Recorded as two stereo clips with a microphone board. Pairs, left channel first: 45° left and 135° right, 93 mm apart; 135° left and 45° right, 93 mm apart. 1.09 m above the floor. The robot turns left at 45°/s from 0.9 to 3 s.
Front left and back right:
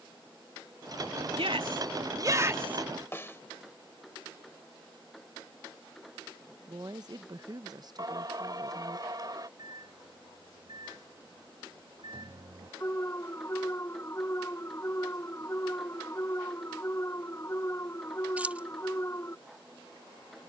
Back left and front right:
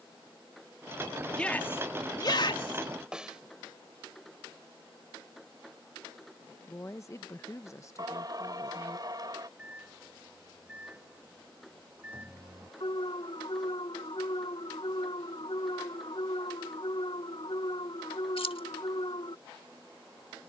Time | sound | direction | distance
1.4 | a shout | 145° right | ?
3.1 | a snare drum | 25° left | ?
6.7 | a woman speaking | 170° right | ?
8.0 | singing | 90° right | ?
9.6 | a microwave | 115° right | ?
12.8 | an alarm | 105° left | ?
18.4 | keys jangling | 150° left | ?